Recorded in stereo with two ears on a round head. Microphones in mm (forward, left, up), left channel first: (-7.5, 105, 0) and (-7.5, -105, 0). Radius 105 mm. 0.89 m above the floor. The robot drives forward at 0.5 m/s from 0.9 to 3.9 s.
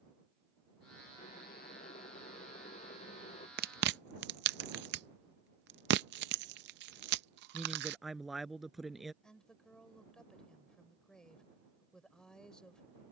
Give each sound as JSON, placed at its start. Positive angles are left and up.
{"t": 1.2, "sound": "boiling", "side_deg": 35}
{"t": 3.6, "sound": "chewing", "side_deg": -40}
{"t": 7.5, "sound": "a man speaking", "side_deg": 0}
{"t": 9.2, "sound": "a woman speaking", "side_deg": 5}